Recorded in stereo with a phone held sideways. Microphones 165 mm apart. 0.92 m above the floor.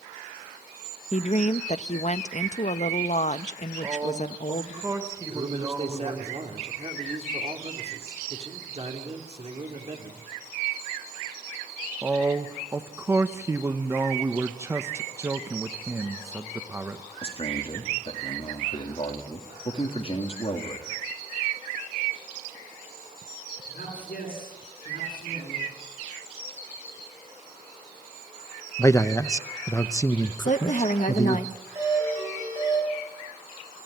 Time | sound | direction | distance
1.1 | a woman speaking | 50° left (ahead or behind) | 0.6 m
3.8 | a man speaking | 20° right (ahead or behind) | 3 m
5.3 | a man speaking | 40° right (ahead or behind) | 3 m
12.0 | a man speaking | 15° right (ahead or behind) | 0.8 m
17.2 | a man speaking | 40° left (ahead or behind) | 2.0 m
23.7 | a man speaking | 65° left (ahead or behind) | 8.5 m
28.8 | a man speaking | 20° left (ahead or behind) | 0.6 m
30.4 | a woman speaking | 55° left (ahead or behind) | 1.1 m
31.8 | a doorbell | 20° right (ahead or behind) | 8 m